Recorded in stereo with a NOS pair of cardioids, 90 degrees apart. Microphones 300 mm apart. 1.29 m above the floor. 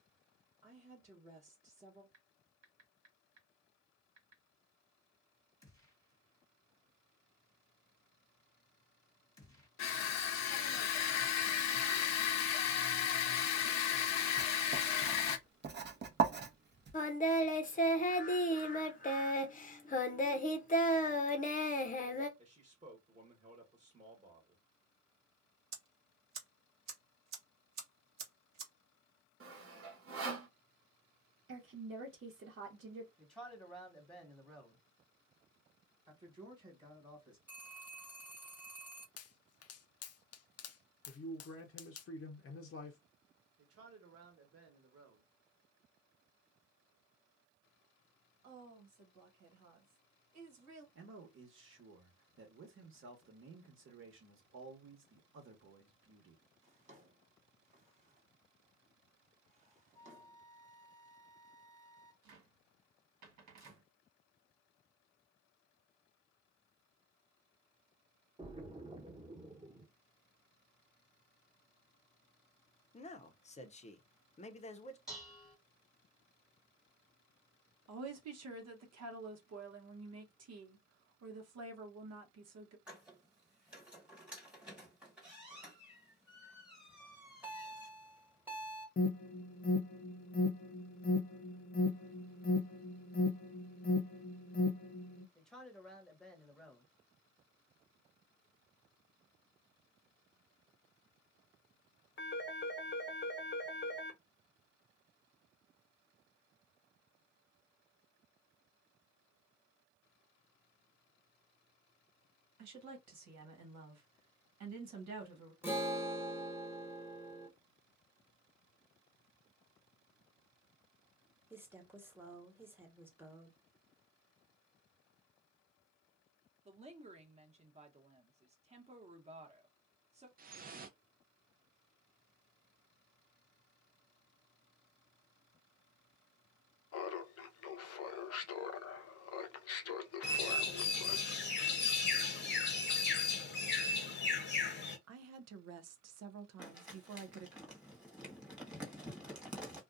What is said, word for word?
I had to rest several හොඳ ලෙස හැදීමට හොඳ හිත නැහැම. As she spoke, the woman held up a small bottle. Eric had never tasted hot ginger. They trotted around a bend in the road. After George had got it off his... If you will grant him his freedom and his life... They trotted around a bend in the road. Oh, said Blockhead Hawes. It is real. Emmo is sure that with himself the main consideration was always the other boy's beauty. No, said she. Maybe there's witch... Always be sure that the kettle is boiling when you make tea, or the flavor will not be so good. They trotted around a bend in the road. I should like to see Emma in love, and in some doubt of a... His step was slow, his head was bowed. The lingering mentioned by Delems is tempo rubato, so... I don't need no fire starter. I can start the fire with my... I had to rest several times before I could...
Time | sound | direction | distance
0.6 | a woman speaking | 10° right | 1.1 m
2.1 | typing on a keyboard | 70° right | 1.6 m
5.6 | a gunshot | 10° left | 1.2 m
9.8 | crushing | 65° left | 0.7 m
14.4 | writing | 35° right | 0.8 m
16.9 | singing | 30° left | 0.7 m
22.4 | a man speaking | 20° right | 1.3 m
25.7 | ticking | 60° right | 1.1 m
29.4 | sawing | 50° right | 1.2 m
31.5 | a woman speaking | 50° right | 1.1 m
33.2 | a man speaking | straight ahead | 1.3 m
36.1 | a man speaking | 15° right | 1.5 m
37.5 | a phone ringing | 5° right | 1.5 m
39.2 | a pop | 55° left | 0.5 m
41.1 | a man speaking | 45° left | 0.7 m
43.6 | a man speaking | 55° right | 1.3 m
48.4 | a woman speaking | 65° right | 1.5 m
51.0 | a man speaking | 50° right | 1.2 m
56.6 | a drawer | 25° right | 1.1 m
60.0 | a flute | 15° left | 1.2 m
62.2 | a cupboard door | 70° right | 1.7 m
68.4 | a splash | 15° right | 1.2 m
72.9 | a man speaking | 20° left | 0.7 m
75.1 | dishes clattering | straight ahead | 1.6 m
77.9 | a woman speaking | 60° right | 1.1 m
82.9 | a squeak | 5° right | 1.5 m
86.9 | a bell | 5° right | 1.4 m
89.0 | an alarm | 30° left | 0.6 m
95.3 | a man speaking | straight ahead | 1.1 m
102.2 | a phone ringing | 40° left | 0.7 m
112.6 | a woman speaking | 65° right | 1.6 m
115.6 | a guitar | 5° right | 1.3 m
121.5 | a woman speaking | 10° right | 1.2 m
126.7 | a woman speaking | 20° right | 1.1 m
130.4 | dripping | 30° right | 0.7 m
136.9 | laughter | 55° left | 0.6 m
140.2 | a bird | 35° left | 0.8 m
145.1 | a woman speaking | 60° right | 0.6 m
146.6 | crumpling | 5° right | 1.5 m